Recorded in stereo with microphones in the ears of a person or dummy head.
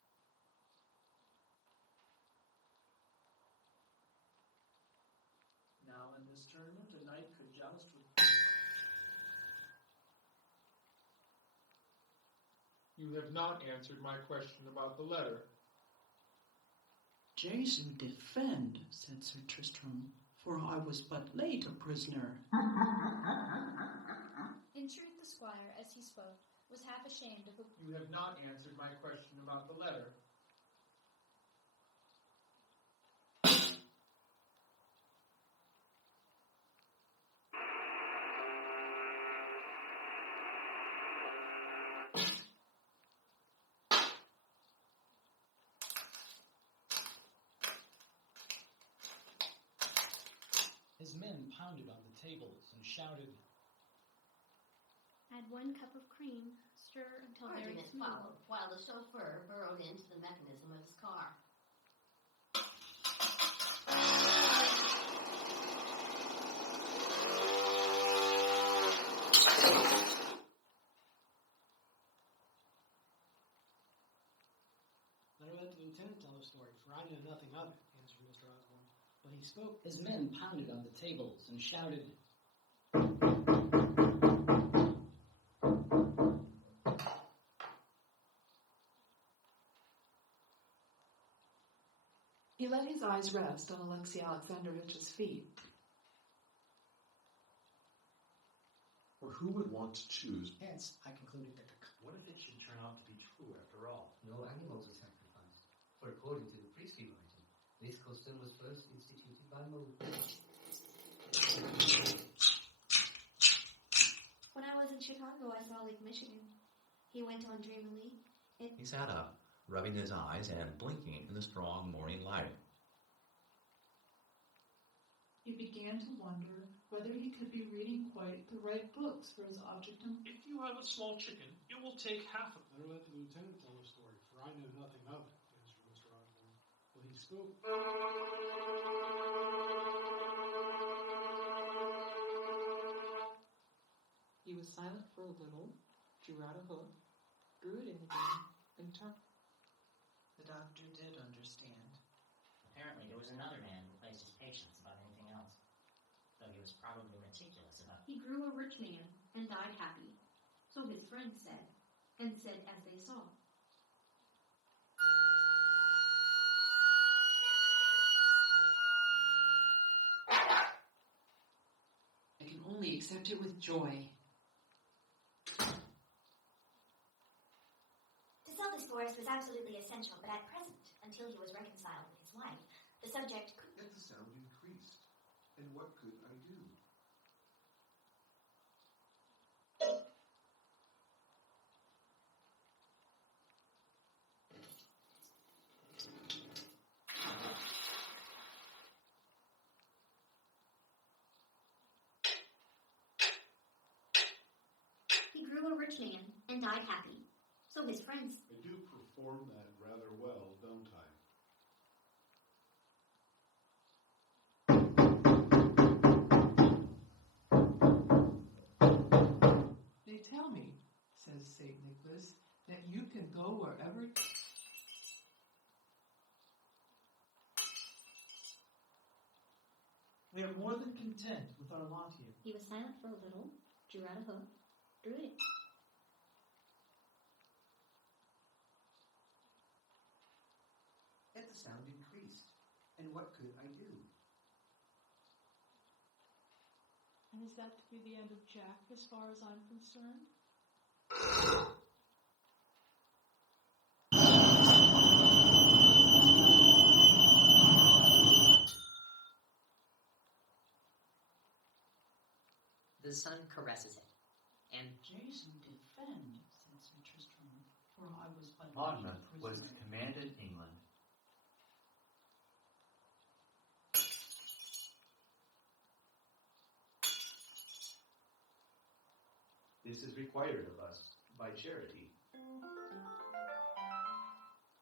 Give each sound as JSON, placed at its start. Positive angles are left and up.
{"t": 5.8, "sound": "a man speaking", "side_deg": 70, "distance_m": 1.0}
{"t": 8.2, "sound": "a chime", "side_deg": -25, "distance_m": 1.1}
{"t": 13.0, "sound": "a woman speaking", "side_deg": 55, "distance_m": 0.7}
{"t": 17.4, "sound": "a woman speaking", "side_deg": -45, "distance_m": 0.6}
{"t": 22.5, "sound": "laughter", "side_deg": 55, "distance_m": 0.6}
{"t": 24.7, "sound": "a woman speaking", "side_deg": 35, "distance_m": 0.6}
{"t": 27.8, "sound": "a woman speaking", "side_deg": 60, "distance_m": 1.3}
{"t": 33.4, "sound": "a snare drum", "side_deg": -30, "distance_m": 1.0}
{"t": 37.5, "sound": "a buzzer", "side_deg": 35, "distance_m": 2.0}
{"t": 42.1, "sound": "a snare drum", "side_deg": 25, "distance_m": 2.0}
{"t": 43.9, "sound": "a clap", "side_deg": -20, "distance_m": 0.7}
{"t": 45.8, "sound": "a crack", "side_deg": -60, "distance_m": 0.6}
{"t": 51.0, "sound": "a man speaking", "side_deg": -40, "distance_m": 0.7}
{"t": 55.3, "sound": "a woman speaking", "side_deg": 45, "distance_m": 0.6}
{"t": 57.5, "sound": "a woman speaking", "side_deg": 65, "distance_m": 1.0}
{"t": 62.5, "sound": "a dropped coin", "side_deg": 35, "distance_m": 1.5}
{"t": 63.9, "sound": "a drill", "side_deg": 45, "distance_m": 1.6}
{"t": 69.3, "sound": "breaking glass", "side_deg": 50, "distance_m": 0.8}
{"t": 75.4, "sound": "a man speaking", "side_deg": 30, "distance_m": 0.8}
{"t": 79.8, "sound": "a man speaking", "side_deg": 35, "distance_m": 1.3}
{"t": 82.9, "sound": "hammering", "side_deg": 20, "distance_m": 1.5}
{"t": 87.0, "sound": "cutlery clinking", "side_deg": -45, "distance_m": 0.7}
{"t": 92.6, "sound": "a woman speaking", "side_deg": -45, "distance_m": 0.7}
{"t": 95.6, "sound": "snoring", "side_deg": 25, "distance_m": 1.2}
{"t": 99.2, "sound": "a man speaking", "side_deg": -15, "distance_m": 1.2}
{"t": 100.6, "sound": "a man speaking", "side_deg": 60, "distance_m": 0.8}
{"t": 102.0, "sound": "a man speaking", "side_deg": 10, "distance_m": 2.0}
{"t": 104.2, "sound": "a man speaking", "side_deg": 30, "distance_m": 2.0}
{"t": 110.0, "sound": "dripping", "side_deg": -20, "distance_m": 0.9}
{"t": 111.3, "sound": "chewing", "side_deg": 65, "distance_m": 1.0}
{"t": 114.5, "sound": "a woman speaking", "side_deg": 5, "distance_m": 1.4}
{"t": 118.8, "sound": "a man speaking", "side_deg": -45, "distance_m": 0.7}
{"t": 125.5, "sound": "a woman speaking", "side_deg": 35, "distance_m": 1.5}
{"t": 130.2, "sound": "a man speaking", "side_deg": -5, "distance_m": 1.1}
{"t": 132.7, "sound": "a man speaking", "side_deg": -5, "distance_m": 1.1}
{"t": 137.6, "sound": "a violin", "side_deg": 20, "distance_m": 2.0}
{"t": 144.4, "sound": "a woman speaking", "side_deg": -25, "distance_m": 0.6}
{"t": 148.1, "sound": "an alarm", "side_deg": -15, "distance_m": 0.9}
{"t": 150.4, "sound": "a woman speaking", "side_deg": -5, "distance_m": 1.6}
{"t": 152.6, "sound": "a man speaking", "side_deg": 10, "distance_m": 1.5}
{"t": 158.1, "sound": "a woman speaking", "side_deg": 20, "distance_m": 1.6}
{"t": 165.0, "sound": "a flute", "side_deg": 5, "distance_m": 1.7}
{"t": 170.3, "sound": "a dog barking", "side_deg": 40, "distance_m": 1.2}
{"t": 172.4, "sound": "a woman speaking", "side_deg": -60, "distance_m": 0.7}
{"t": 175.5, "sound": "a door slam", "side_deg": 45, "distance_m": 1.2}
{"t": 178.4, "sound": "a woman speaking", "side_deg": 30, "distance_m": 2.0}
{"t": 183.8, "sound": "a man speaking", "side_deg": 45, "distance_m": 1.2}
{"t": 189.8, "sound": "a cowbell", "side_deg": -5, "distance_m": 1.6}
{"t": 194.5, "sound": "dripping", "side_deg": 5, "distance_m": 1.7}
{"t": 197.1, "sound": "a splash", "side_deg": -10, "distance_m": 1.3}
{"t": 202.2, "sound": "ticking", "side_deg": 30, "distance_m": 1.8}
{"t": 205.3, "sound": "a woman speaking", "side_deg": 85, "distance_m": 1.1}
{"t": 208.5, "sound": "a man speaking", "side_deg": 45, "distance_m": 1.4}
{"t": 214.7, "sound": "hammering", "side_deg": 70, "distance_m": 0.6}
{"t": 220.1, "sound": "a woman speaking", "side_deg": 60, "distance_m": 1.1}
{"t": 224.2, "sound": "breaking glass", "side_deg": 55, "distance_m": 1.1}
{"t": 230.3, "sound": "a man speaking", "side_deg": 35, "distance_m": 1.9}
{"t": 232.4, "sound": "a woman speaking", "side_deg": -30, "distance_m": 0.7}
{"t": 235.4, "sound": "a violin", "side_deg": 35, "distance_m": 0.6}
{"t": 241.3, "sound": "a man speaking", "side_deg": 25, "distance_m": 2.0}
{"t": 247.3, "sound": "a woman speaking", "side_deg": 35, "distance_m": 0.9}
{"t": 251.1, "sound": "breathing", "side_deg": 60, "distance_m": 1.3}
{"t": 254.1, "sound": "a fire alarm", "side_deg": -25, "distance_m": 1.4}
{"t": 258.7, "sound": "a buzzer", "side_deg": -15, "distance_m": 0.9}
{"t": 263.0, "sound": "a man speaking", "side_deg": 85, "distance_m": 0.8}
{"t": 265.0, "sound": "a woman speaking", "side_deg": 5, "distance_m": 1.9}
{"t": 268.7, "sound": "a man speaking", "side_deg": 15, "distance_m": 2.0}
{"t": 273.9, "sound": "breaking glass", "side_deg": -10, "distance_m": 1.3}
{"t": 279.8, "sound": "a man speaking", "side_deg": 15, "distance_m": 1.7}
{"t": 282.3, "sound": "a ringtone", "side_deg": -50, "distance_m": 0.7}